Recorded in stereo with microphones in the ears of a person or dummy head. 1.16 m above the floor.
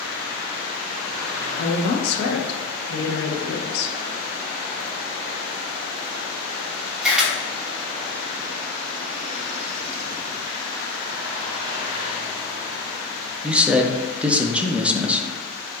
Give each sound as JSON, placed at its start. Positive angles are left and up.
{"t": 1.6, "sound": "a woman speaking", "side_deg": 65, "distance_m": 0.8}
{"t": 7.0, "sound": "a camera shutter", "side_deg": -5, "distance_m": 1.2}
{"t": 13.4, "sound": "a man speaking", "side_deg": -10, "distance_m": 0.5}